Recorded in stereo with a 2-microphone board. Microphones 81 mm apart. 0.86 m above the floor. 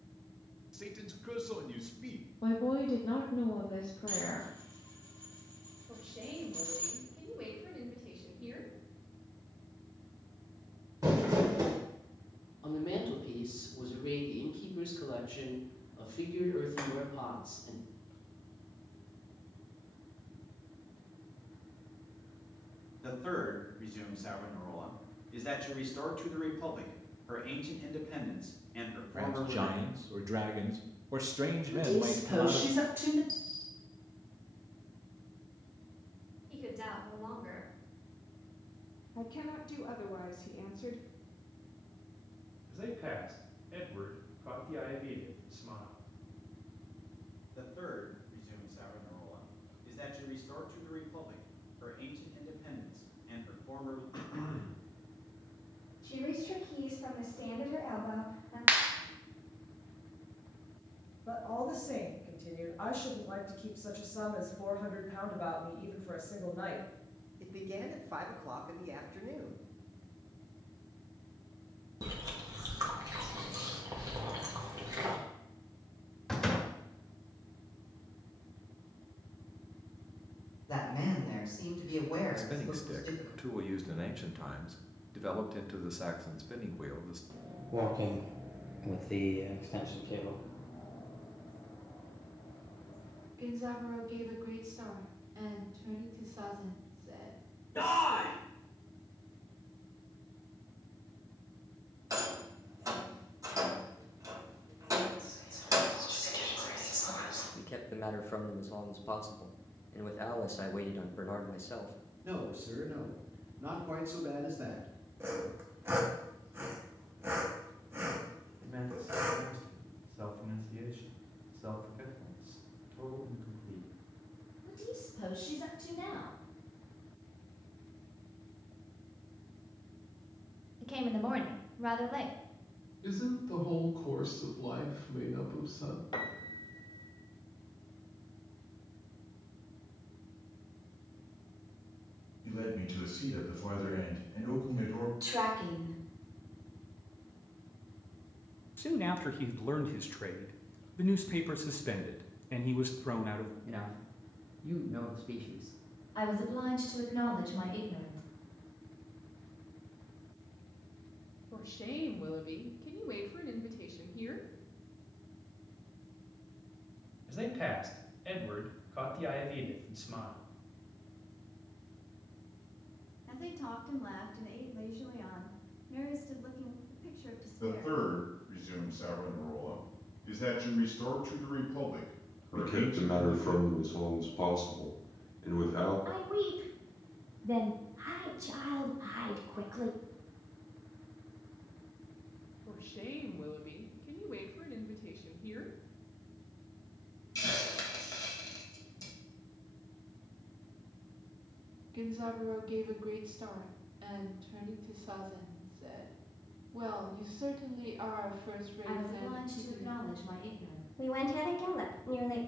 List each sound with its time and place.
0.7 s a man speaking: 5° right (ahead or behind), 0.9 m
2.4 s a woman speaking: 65° left (ahead or behind), 0.8 m
4.1 s dishes clattering: 60° left (ahead or behind), 2.5 m
5.9 s a woman speaking: 10° right (ahead or behind), 3 m
11.0 s crumpling: 50° right (ahead or behind), 1.6 m
12.6 s a woman speaking: 75° left (ahead or behind), 2 m
16.8 s chopping: 20° left (ahead or behind), 1.9 m
23.0 s a man speaking: 10° left (ahead or behind), 2 m
29.1 s a man speaking: 40° right (ahead or behind), 0.9 m
31.7 s a woman speaking: 30° right (ahead or behind), 3 m
33.3 s a dropped coin: 85° left, 2 m
36.5 s a woman speaking: 10° right (ahead or behind), 2.5 m
39.1 s a woman speaking: 60° left (ahead or behind), 0.7 m
42.7 s a man speaking: 15° right (ahead or behind), 1.3 m
47.5 s a man speaking: 70° left (ahead or behind), 3.5 m
54.1 s throat clearing: 60° left (ahead or behind), 1.1 m
56.0 s a woman speaking: 70° left (ahead or behind), 3.5 m
58.7 s a clap: 25° right (ahead or behind), 0.7 m
61.3 s a woman speaking: 30° left (ahead or behind), 1.6 m
67.4 s a man speaking: 35° right (ahead or behind), 1.1 m
72.0 s chewing: 45° right (ahead or behind), 1.1 m
76.3 s a door slam: 10° left (ahead or behind), 1.5 m
80.7 s a man speaking: 70° left (ahead or behind), 3 m
82.3 s a man speaking: 5° right (ahead or behind), 0.9 m
87.3 s footsteps: 60° right (ahead or behind), 1.7 m; by 93.3 s 75° left (ahead or behind), 4 m
93.4 s a woman speaking: 50° right (ahead or behind), 1.9 m
97.8 s a shout: 30° left (ahead or behind), 1.4 m
102.1 s a rattle: 40° right (ahead or behind), 0.9 m
105.2 s whispering: 70° left (ahead or behind), 3.5 m
107.5 s a man speaking: 30° left (ahead or behind), 0.8 m
112.2 s a man speaking: 30° right (ahead or behind), 2.5 m
115.2 s sawing: 30° right (ahead or behind), 1.3 m
118.6 s a man speaking: 20° right (ahead or behind), 1.7 m
124.7 s a woman speaking: 55° left (ahead or behind), 1.2 m
130.8 s a woman speaking: 5° right (ahead or behind), 1.0 m
133.0 s a woman speaking: 80° left, 3 m
136.1 s a piano: 60° left (ahead or behind), 0.7 m
142.4 s a man speaking: 70° left (ahead or behind), 3.5 m
145.2 s a woman speaking: 45° right (ahead or behind), 2 m
148.8 s a man speaking: 25° left (ahead or behind), 0.7 m
153.7 s a man speaking: 20° right (ahead or behind), 0.9 m
156.2 s a woman speaking: 75° left (ahead or behind), 3.5 m
161.5 s a woman speaking: 45° left (ahead or behind), 0.9 m
167.3 s a man speaking: centre (ahead or behind), 1.6 m
173.3 s a woman speaking: 35° left (ahead or behind), 1.3 m
177.6 s a man speaking: 65° left (ahead or behind), 3.5 m
182.5 s a man speaking: 50° left (ahead or behind), 1.4 m
186.1 s a woman speaking: 40° right (ahead or behind), 1.3 m
192.7 s a woman speaking: 30° left (ahead or behind), 0.9 m
197.3 s a hiss: 45° left (ahead or behind), 1.3 m
201.9 s a woman speaking: 75° right (ahead or behind), 1.1 m
208.8 s a woman speaking: 75° left (ahead or behind), 2.5 m
211.0 s a woman speaking: 40° left (ahead or behind), 1.4 m